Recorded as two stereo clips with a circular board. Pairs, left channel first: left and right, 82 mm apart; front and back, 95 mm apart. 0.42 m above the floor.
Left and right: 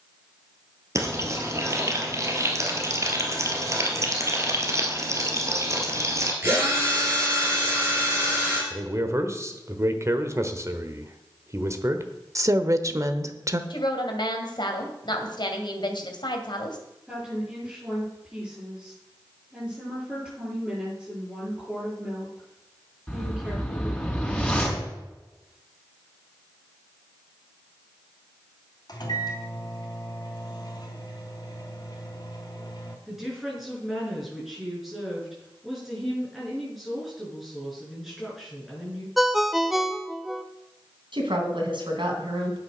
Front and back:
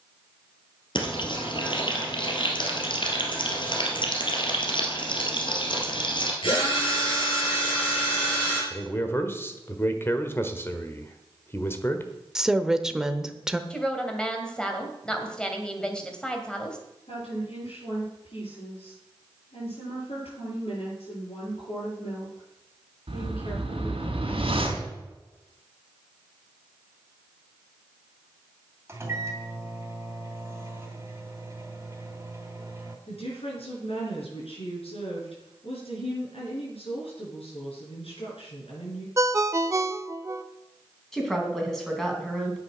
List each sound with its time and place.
0.9 s frying: 35° right, 2 m
6.4 s a drill: 30° right, 5 m
8.7 s a man speaking: 55° right, 1.2 m
12.3 s a woman speaking: 100° right, 0.9 m
13.7 s a woman speaking: 80° left, 2 m
17.1 s a woman speaking: 10° right, 7.5 m
23.1 s a whoosh: 165° left, 3 m
28.9 s a microwave: 120° left, 2.5 m
33.1 s a woman speaking: straight ahead, 5.5 m
39.2 s a ringtone: 175° right, 0.6 m
41.1 s a woman speaking: 85° right, 3 m